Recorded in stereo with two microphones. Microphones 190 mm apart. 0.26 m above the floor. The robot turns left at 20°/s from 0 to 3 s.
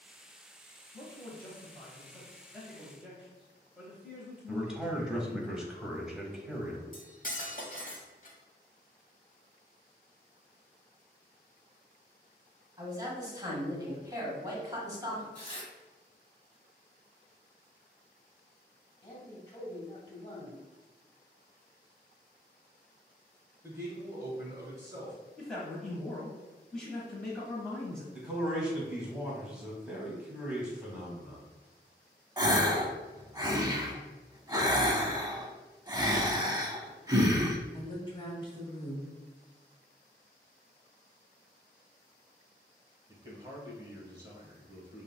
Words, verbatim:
The retired dressmaker's courage had carried him. I was at this time knitting a pair of white cotton stockings. Anthony told me not to run. The gate will open of itself. If that were immoral, we should have to make up our minds. The coloration of these waters is a very curious phenomenon. I looked round the room. It can hardly be your desire to go through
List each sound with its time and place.
0.9 s a man speaking: 15° left (ahead or behind), 1.0 m; by 5.5 s 5° right (ahead or behind), 1.0 m
4.5 s a man speaking: 5° right (ahead or behind), 1.0 m
6.9 s cutlery clinking: 45° left (ahead or behind), 0.8 m
12.8 s a man speaking: 20° right (ahead or behind), 1.5 m
15.3 s tearing paper: 30° left (ahead or behind), 2.0 m
19.0 s a man speaking: 25° left (ahead or behind), 1.9 m
23.6 s a man speaking: 15° right (ahead or behind), 1.0 m
25.4 s a man speaking: 5° left (ahead or behind), 1.2 m
28.1 s a man speaking: 5° right (ahead or behind), 1.4 m
32.4 s a gasp: 20° right (ahead or behind), 0.6 m
37.7 s a woman speaking: 25° left (ahead or behind), 1.5 m
43.1 s a man speaking: 20° right (ahead or behind), 1.0 m